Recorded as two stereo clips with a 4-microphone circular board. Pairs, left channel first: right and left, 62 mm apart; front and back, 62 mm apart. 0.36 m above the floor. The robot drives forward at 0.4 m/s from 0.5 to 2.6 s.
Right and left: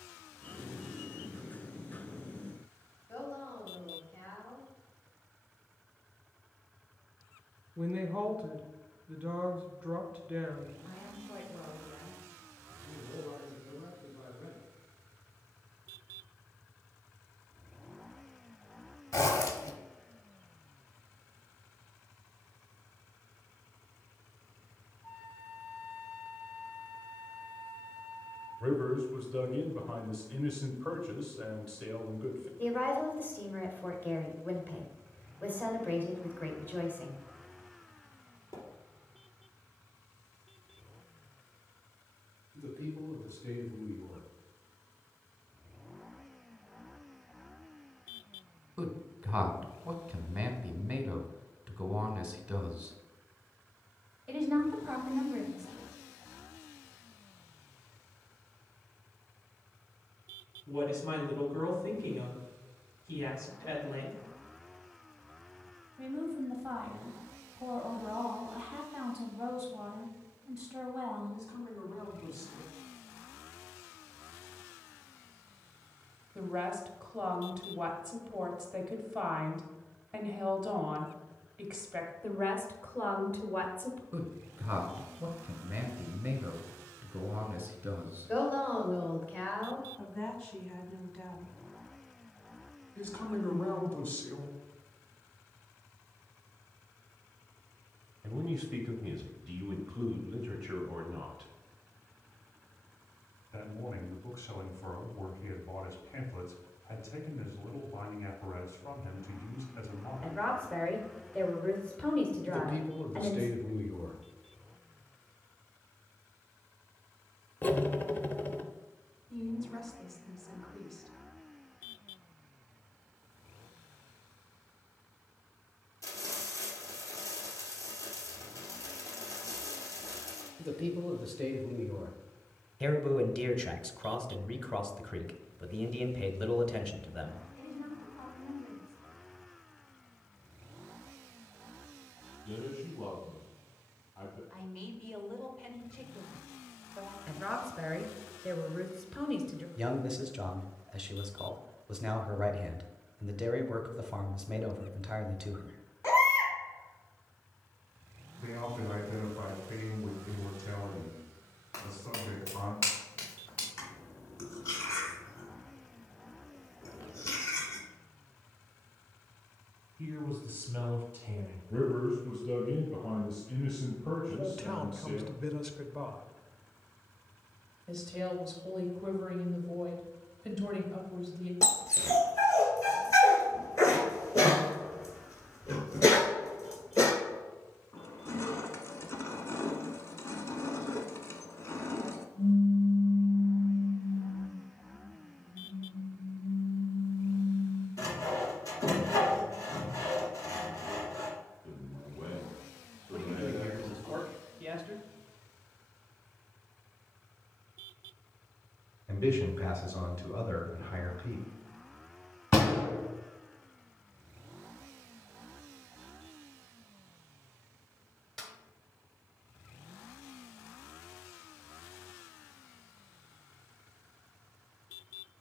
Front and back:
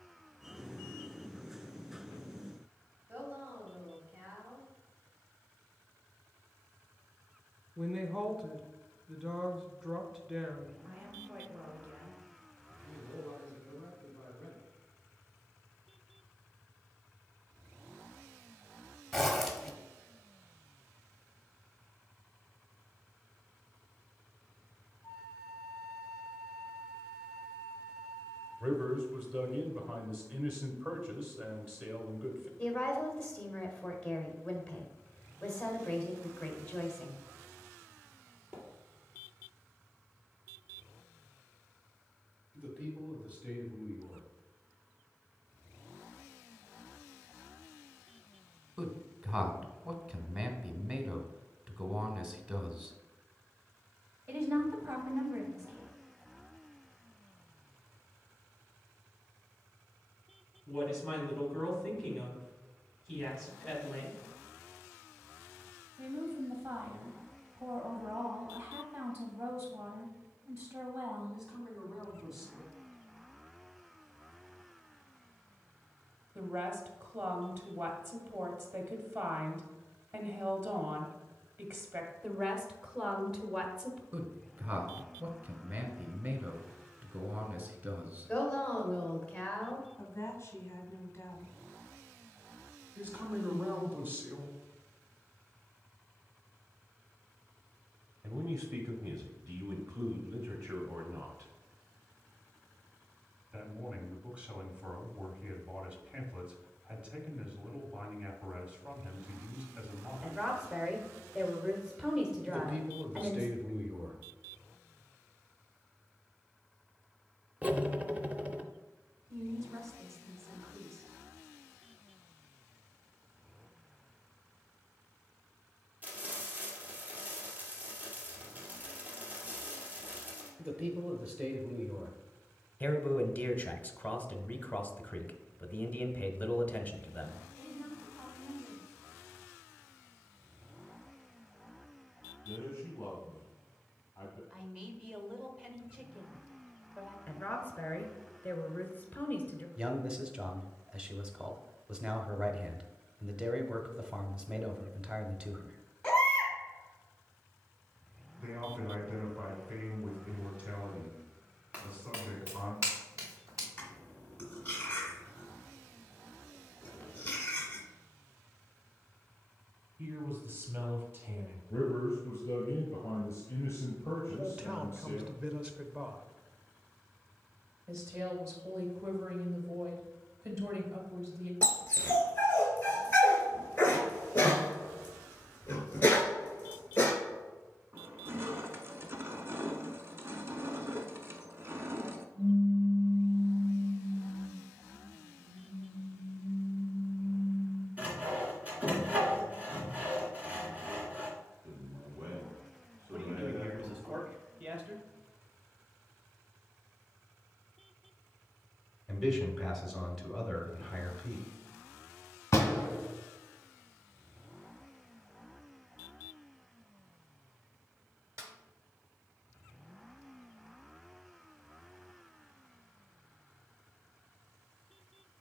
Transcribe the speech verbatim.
Go on, little cow. When they halted, the dogs dropped down. I am quite well, yes. You all are interrupted by Rennie. Rivers was dug in behind this innocent purchase and sailed in good faith. The arrival of the steamer at Fort Garry, Winnipeg, was celebrated with great rejoicing. To the people of the state of New York. Good God, what can man be made of to go on as he does? It is not the proper number of this. What is my little girl thinking of? He asked at length. Remove from the fire, pour over all a half ounce of rose water, and stir well. It's coming around with The rest clung to what supports they could find and held on. Expect the rest clung to what support. Good God, what can man be made of to go on as he does? Go long, old cow. Of that she had no doubt. He's coming around, Lucille. And when you speak of music, do you include literature or not? That morning, the bookselling firm where he had bought his pamphlets had taken his little binding apparatus from him to use as a model. At Roxbury, there were Ruth's ponies to drive. The people of the state of New York. Evening's restlessness increased. The people of the state of New York. Caribou and deer tracks crossed and recrossed the creek, but the Indian paid little attention to them. There she was. I, I may be a little penny chicken, but I... At Roxbury, there were Ruth's ponies to drive. Young Missus John, as she was called, was now her right hand, and the dairy work of the farm was made over entirely to her. They often identified fame with immortality. A Sunday aunt. Here was the smell of tanning. Rivers was dug in behind this innocent purchase. The whole town comes to bid us goodbye. His tail was wholly quivering in the void, contorting upwards the... Ambition passes on to other and higher peak.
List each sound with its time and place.
3.1 s a woman speaking: 130° right, 1.9 m
7.8 s a woman speaking: 110° left, 0.9 m
10.8 s a woman speaking: 135° right, 1.3 m
12.7 s a man speaking: 60° right, 2.5 m
19.1 s a zipper: 85° right, 0.9 m
25.0 s a flute: 40° right, 1.7 m
28.6 s a man speaking: 165° right, 1.7 m
32.6 s a woman speaking: 65° right, 1.3 m
38.5 s a splash: 105° right, 3 m
42.5 s a man speaking: 115° right, 2.5 m
48.8 s a man speaking: 145° left, 1.1 m
54.3 s a woman speaking: 170° left, 2.5 m
60.7 s a woman speaking: 75° right, 2.5 m
66.0 s a woman speaking: 165° left, 2 m
71.3 s a woman speaking: 90° right, 3 m
76.3 s a woman speaking: 160° left, 1.4 m
82.2 s a woman speaking: 105° right, 1.4 m
84.1 s a man speaking: 140° left, 1.5 m
88.3 s a woman speaking: 70° right, 1.4 m
90.0 s a woman speaking: 40° right, 2.5 m
93.0 s a woman speaking: 140° right, 1.6 m
98.2 s a man speaking: 170° left, 1.4 m
103.5 s a man speaking: 110° right, 1.6 m
110.2 s a woman speaking: 125° right, 1.0 m
112.5 s a man speaking: 135° right, 0.9 m
117.6 s cutlery clinking: 130° right, 0.6 m
119.3 s a woman speaking: 175° right, 1.3 m
126.0 s frying: 115° right, 3 m
130.6 s a man speaking: straight behind, 0.9 m
132.8 s a man speaking: 20° right, 0.9 m
137.6 s a woman speaking: 95° right, 2 m
142.4 s a man speaking: 45° right, 2 m
144.5 s a man speaking: 145° right, 1.3 m
147.3 s a woman speaking: straight ahead, 1.1 m
149.8 s a man speaking: 145° left, 0.8 m
156.0 s a baby crying: 70° right, 1.8 m
158.4 s a man speaking: 115° right, 3 m
161.7 s footsteps: 110° right, 2.5 m; by 163.7 s 155° right, 3.5 m
163.8 s cutlery clinking: 60° right, 1.6 m
170.0 s a man speaking: 145° left, 2.5 m
171.7 s a man speaking: 20° right, 1.5 m
174.2 s a man speaking: 170° right, 0.8 m
177.9 s a woman speaking: 170° right, 2 m
181.6 s a dog barking: 60° right, 1.8 m
187.9 s crushing: 135° right, 0.8 m
192.3 s a pop: 115° right, 2.5 m
198.0 s sawing: 115° right, 2.5 m
201.6 s a man speaking: 150° right, 3 m
203.1 s a man speaking: 150° left, 0.9 m
209.1 s a man speaking: 90° right, 1.9 m
212.5 s a door slam: 40° right, 2.5 m
218.4 s a snare drum: 170° right, 1.4 m